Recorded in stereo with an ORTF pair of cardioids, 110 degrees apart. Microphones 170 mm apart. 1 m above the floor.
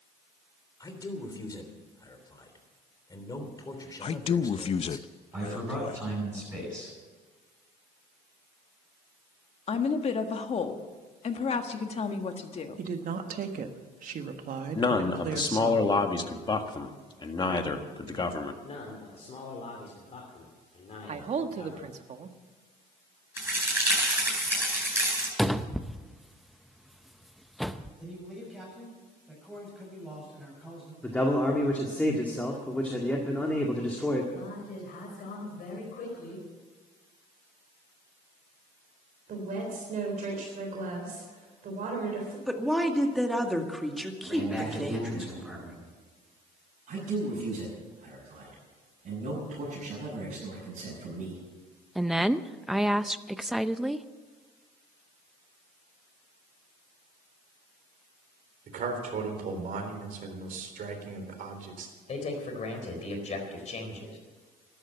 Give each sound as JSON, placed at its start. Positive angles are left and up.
{"t": 0.8, "sound": "a man speaking", "azimuth_deg": 25, "distance_m": 3.5}
{"t": 4.0, "sound": "a man speaking", "azimuth_deg": 35, "distance_m": 0.7}
{"t": 5.3, "sound": "a man speaking", "azimuth_deg": -15, "distance_m": 9.0}
{"t": 9.7, "sound": "a woman speaking", "azimuth_deg": 40, "distance_m": 1.6}
{"t": 12.8, "sound": "a woman speaking", "azimuth_deg": -55, "distance_m": 1.5}
{"t": 14.8, "sound": "a man speaking", "azimuth_deg": 25, "distance_m": 1.7}
{"t": 18.6, "sound": "a man speaking", "azimuth_deg": 40, "distance_m": 3.5}
{"t": 21.1, "sound": "a man speaking", "azimuth_deg": -40, "distance_m": 1.3}
{"t": 23.4, "sound": "a crack", "azimuth_deg": -10, "distance_m": 9.5}
{"t": 25.4, "sound": "a cupboard door", "azimuth_deg": 0, "distance_m": 0.7}
{"t": 28.0, "sound": "a man speaking", "azimuth_deg": 0, "distance_m": 7.5}
{"t": 31.0, "sound": "a man speaking", "azimuth_deg": 10, "distance_m": 1.8}
{"t": 34.3, "sound": "a man speaking", "azimuth_deg": 60, "distance_m": 5.5}
{"t": 39.3, "sound": "a woman speaking", "azimuth_deg": -50, "distance_m": 3.5}
{"t": 42.5, "sound": "a woman speaking", "azimuth_deg": 0, "distance_m": 2.0}
{"t": 44.2, "sound": "a man speaking", "azimuth_deg": -5, "distance_m": 10.0}
{"t": 46.9, "sound": "a man speaking", "azimuth_deg": -45, "distance_m": 7.0}
{"t": 52.0, "sound": "a woman speaking", "azimuth_deg": -5, "distance_m": 0.5}
{"t": 58.7, "sound": "a man speaking", "azimuth_deg": -55, "distance_m": 3.5}
{"t": 62.1, "sound": "a man speaking", "azimuth_deg": 45, "distance_m": 4.0}